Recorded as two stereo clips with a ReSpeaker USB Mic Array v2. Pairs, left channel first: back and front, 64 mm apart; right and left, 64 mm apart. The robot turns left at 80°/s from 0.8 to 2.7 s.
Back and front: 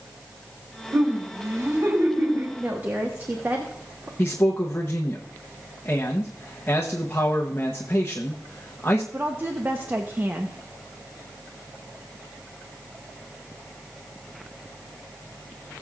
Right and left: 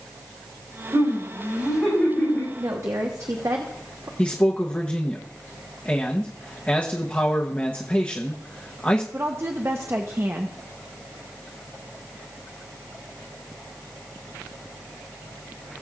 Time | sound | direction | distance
0.9 | laughter | 75° left | 5 m
2.6 | a woman speaking | 70° left | 1.1 m
4.2 | a man speaking | 145° right | 0.9 m
9.1 | a woman speaking | 50° left | 0.8 m